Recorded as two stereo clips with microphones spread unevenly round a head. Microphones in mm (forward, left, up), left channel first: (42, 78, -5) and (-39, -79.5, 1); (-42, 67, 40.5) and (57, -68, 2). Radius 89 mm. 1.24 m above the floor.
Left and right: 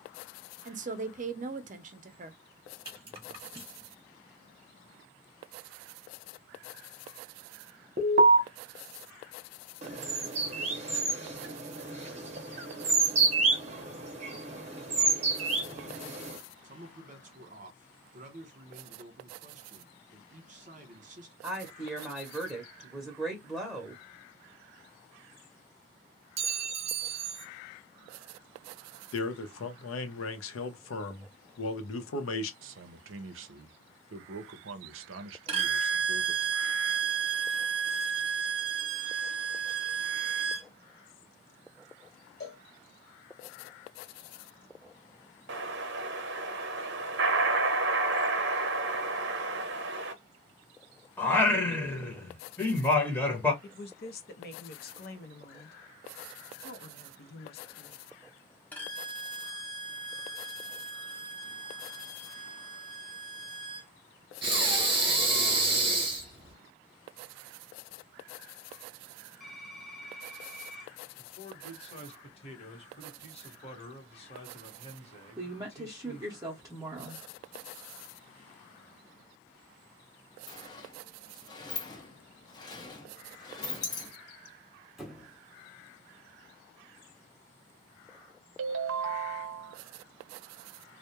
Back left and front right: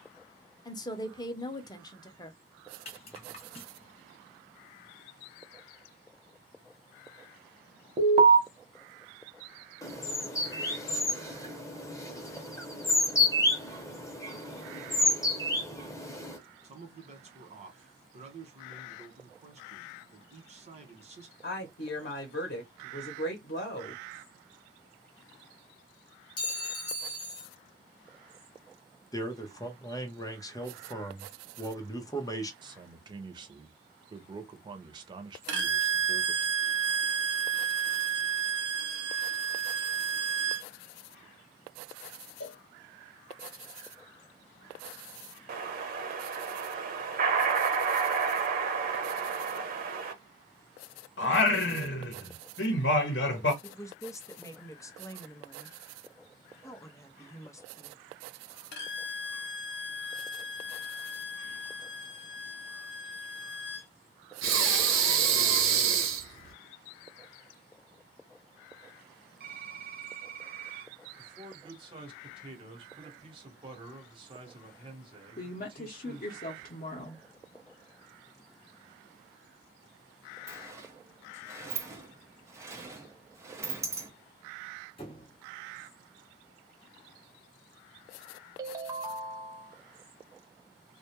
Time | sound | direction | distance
0.7 | a woman speaking | 165° right | 0.5 m
2.9 | a rattle | 175° right | 1.0 m
8.0 | an alarm | 85° right | 0.9 m
9.8 | a bird | 155° right | 0.7 m
16.6 | a man speaking | 80° right | 1.0 m
21.4 | a woman speaking | 155° left | 0.7 m
26.4 | a clink | 170° right | 0.5 m
29.1 | a man speaking | 60° left | 0.6 m
32.6 | a man speaking | 120° right | 0.5 m
35.5 | a violin | 60° right | 0.6 m
42.4 | a cowbell | 100° left | 1.0 m
45.5 | an explosion | 90° right | 0.6 m
51.2 | singing | 140° left | 0.7 m
53.6 | a woman speaking | 50° left | 0.6 m
58.7 | a violin | 140° left | 0.6 m
64.4 | breathing | 55° right | 0.9 m
69.4 | typing on a keyboard | 25° right | 0.7 m
71.2 | a man speaking | 5° left | 1.1 m
75.4 | a woman speaking | 170° left | 0.6 m
80.5 | a sliding door | 5° left | 0.7 m
85.0 | a squeak | 155° left | 0.9 m
88.6 | a ringtone | 130° right | 0.5 m